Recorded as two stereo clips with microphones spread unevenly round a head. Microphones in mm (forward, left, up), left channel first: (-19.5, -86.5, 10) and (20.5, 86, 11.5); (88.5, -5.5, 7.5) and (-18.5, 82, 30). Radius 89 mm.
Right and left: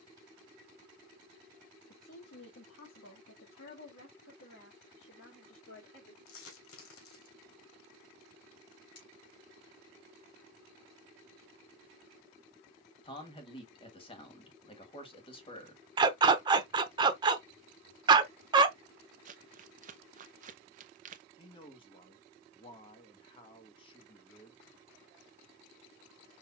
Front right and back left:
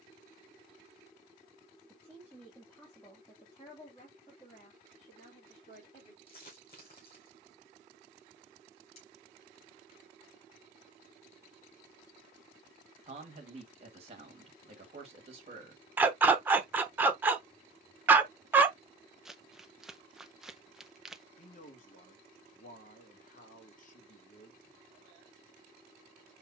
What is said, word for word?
It seemed to me impossible that the terrible wreck of the raft should not have destroyed everything. Tom had leaped at the sound, like a horse at the spur. Ow, ow, ow, ow, ow, ow, ow, ow. He knows, love, why and how it should be lived.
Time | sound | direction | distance
1.9 | a woman speaking | 145° right | 1.0 m
6.3 | a dropped coin | 105° right | 3.5 m
8.9 | cutlery clinking | 100° right | 4 m
13.0 | a man speaking | 165° right | 1.8 m
16.0 | a dog barking | 105° left | 0.6 m
19.2 | crumpling | 45° left | 0.7 m
21.4 | a man speaking | 40° right | 1.5 m